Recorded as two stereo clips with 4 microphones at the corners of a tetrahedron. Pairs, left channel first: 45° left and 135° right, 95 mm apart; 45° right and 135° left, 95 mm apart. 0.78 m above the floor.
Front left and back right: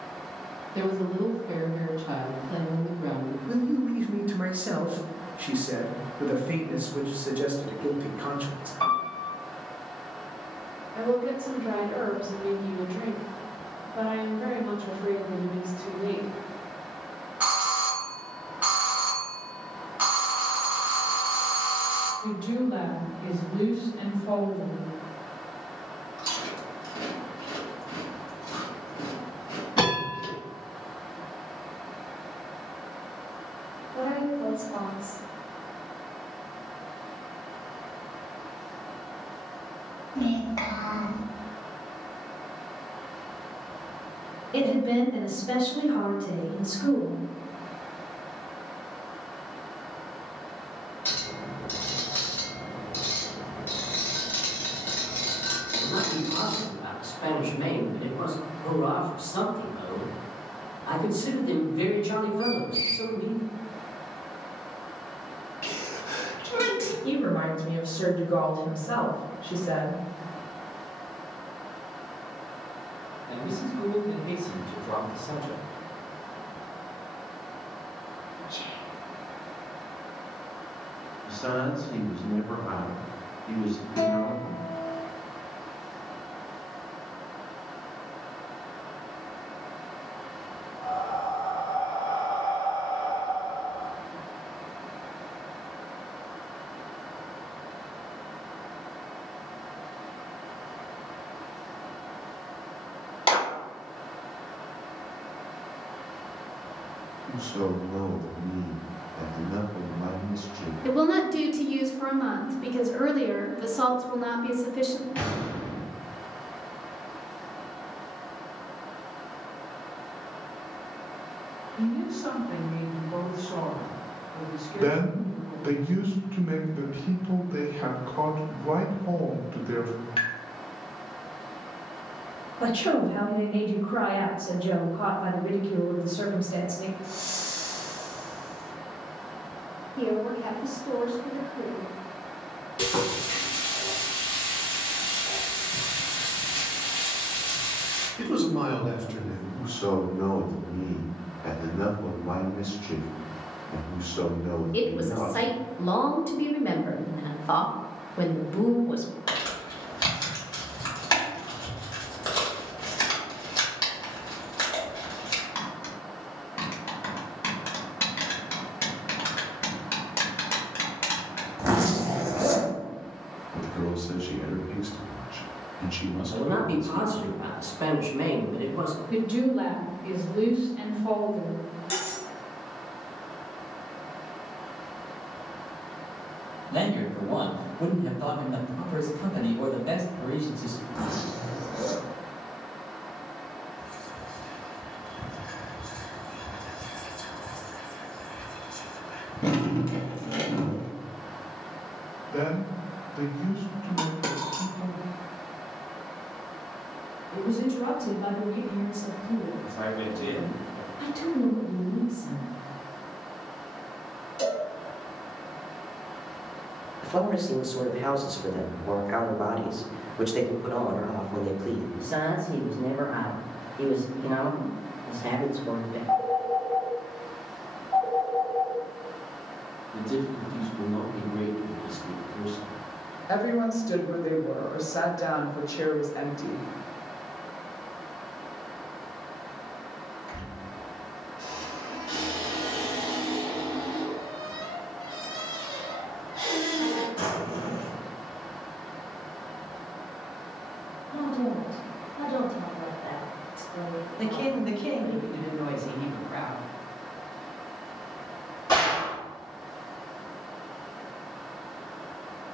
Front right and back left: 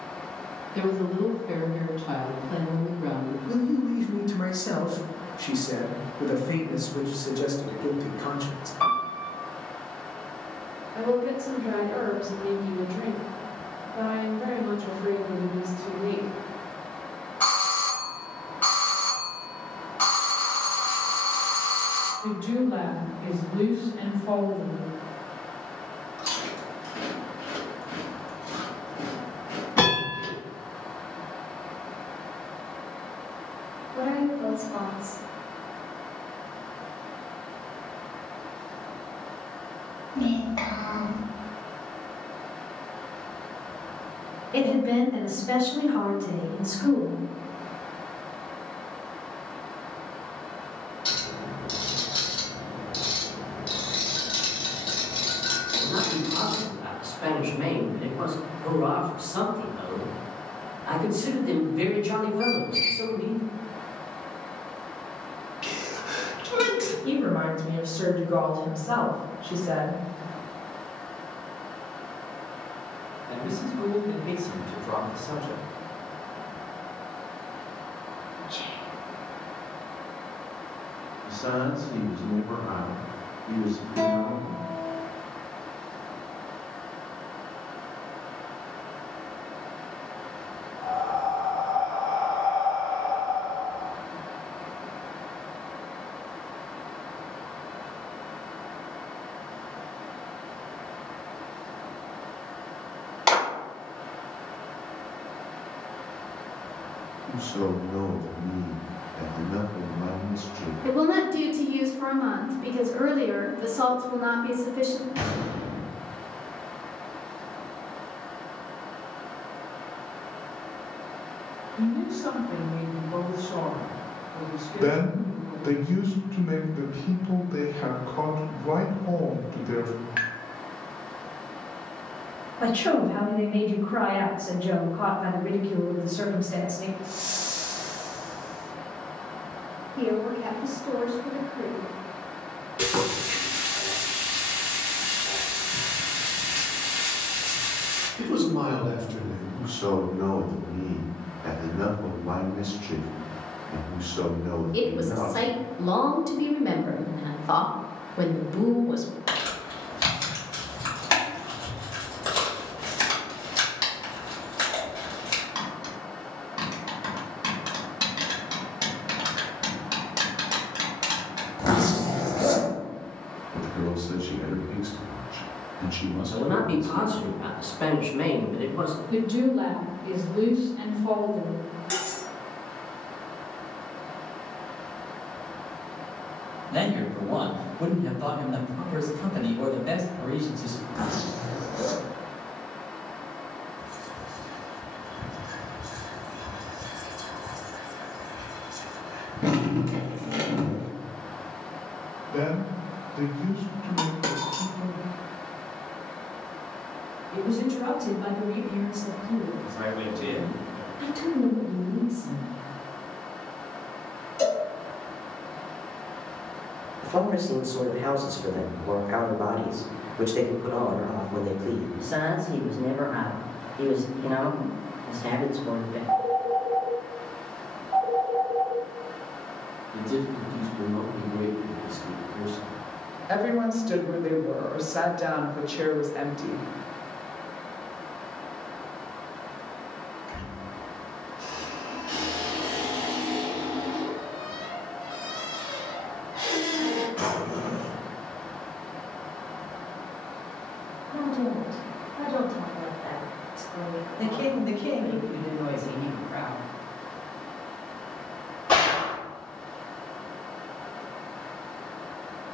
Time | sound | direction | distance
0.7 | a woman speaking | 120° right | 0.8 m
3.5 | a man speaking | 65° right | 0.6 m
8.8 | a piano | 20° left | 1.6 m
10.9 | a woman speaking | 170° left | 0.6 m
17.4 | a doorbell | 85° right | 1.0 m
22.2 | a woman speaking | 20° left | 1.7 m
26.2 | chewing | 10° left | 1.5 m
29.8 | a bell | 15° left | 1.7 m
33.9 | a woman speaking | 20° left | 1.6 m
40.1 | a child speaking | 5° right | 0.8 m
44.5 | a woman speaking | 15° left | 1.7 m
51.0 | a clink | 25° right | 0.6 m
55.7 | a man speaking | 60° left | 1.3 m
62.4 | a squeak | 35° left | 0.9 m
65.6 | a sneeze | 60° left | 0.9 m
67.0 | a woman speaking | 25° left | 1.2 m
73.3 | a man speaking | 20° left | 1.9 m
78.5 | whispering | 30° left | 0.8 m
81.2 | a man speaking | 35° right | 0.7 m
84.0 | a guitar | 80° left | 0.9 m
90.8 | breathing | 40° left | 1.0 m
103.3 | a clap | 35° left | 1.5 m
107.3 | a man speaking | 100° right | 0.8 m
110.8 | a woman speaking | 135° left | 0.6 m
115.2 | an explosion | 110° left | 1.2 m
121.8 | a woman speaking | 45° right | 1.2 m
124.8 | a man speaking | 80° right | 0.6 m
130.2 | tapping | 60° left | 0.6 m
132.6 | a woman speaking | 25° left | 1.1 m
137.0 | a whoosh | 65° left | 1.5 m
140.0 | a woman speaking | 75° left | 1.5 m
142.8 | frying | 65° left | 0.9 m
148.2 | a man speaking | 145° left | 0.7 m
149.5 | a man speaking | 75° left | 1.2 m
154.7 | a woman speaking | 15° right | 0.5 m
159.3 | crumpling | straight ahead | 1.1 m
165.6 | tapping | 105° left | 0.7 m
171.6 | a zipper | 80° right | 0.8 m
173.5 | a man speaking | 40° right | 1.1 m
176.3 | a man speaking | 105° right | 0.7 m
179.1 | a woman speaking | 150° left | 0.8 m
181.9 | cutlery clinking | 30° left | 1.0 m
186.7 | a man speaking | 35° left | 1.4 m
190.9 | a zipper | 5° left | 1.3 m
193.8 | whispering | 125° left | 0.6 m
199.4 | dripping | 85° left | 1.2 m
202.3 | a man speaking | 10° left | 1.5 m
204.0 | a dropped coin | 5° left | 1.4 m
207.3 | a woman speaking | 50° left | 1.5 m
209.6 | a man speaking | 65° left | 1.0 m
211.0 | a woman speaking | 85° left | 0.6 m
214.4 | a cowbell | 15° left | 1.7 m
217.0 | a man speaking | 140° left | 0.6 m
222.0 | a man speaking | straight behind | 1.1 m
226.1 | a phone ringing | 100° left | 0.8 m
229.9 | a man speaking | 125° left | 0.5 m
233.3 | a woman speaking | 55° left | 0.5 m
240.3 | a squeak | 5° right | 1.1 m
247.2 | a drawer | 25° left | 1.1 m
251.1 | a woman speaking | 30° left | 1.3 m
254.2 | a woman speaking | 30° right | 0.8 m
258.7 | a gunshot | 25° left | 1.4 m